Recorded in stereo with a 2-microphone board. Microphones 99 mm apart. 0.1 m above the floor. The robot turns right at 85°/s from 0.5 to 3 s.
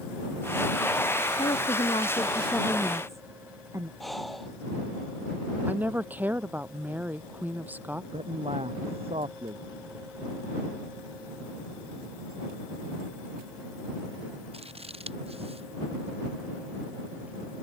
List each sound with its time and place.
1.4 s a woman speaking: 70° left; by 3.9 s 155° right
4.0 s breathing: centre (ahead or behind)
5.7 s a woman speaking: 15° right (ahead or behind)
8.1 s a man speaking: 75° right (ahead or behind)
14.5 s scissors: 80° right